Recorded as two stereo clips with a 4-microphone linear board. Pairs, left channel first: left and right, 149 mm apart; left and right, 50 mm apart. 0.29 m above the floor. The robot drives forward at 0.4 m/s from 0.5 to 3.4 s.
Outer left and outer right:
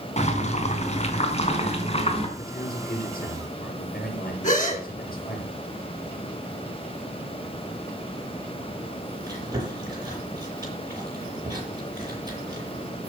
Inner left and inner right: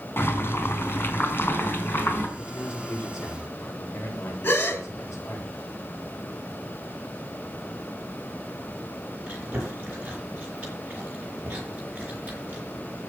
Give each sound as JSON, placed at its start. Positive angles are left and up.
{"t": 0.2, "sound": "boiling", "side_deg": 50, "distance_m": 3.0}
{"t": 2.4, "sound": "a man speaking", "side_deg": 80, "distance_m": 6.5}
{"t": 4.4, "sound": "a gasp", "side_deg": 60, "distance_m": 4.5}
{"t": 9.3, "sound": "chewing", "side_deg": -25, "distance_m": 8.5}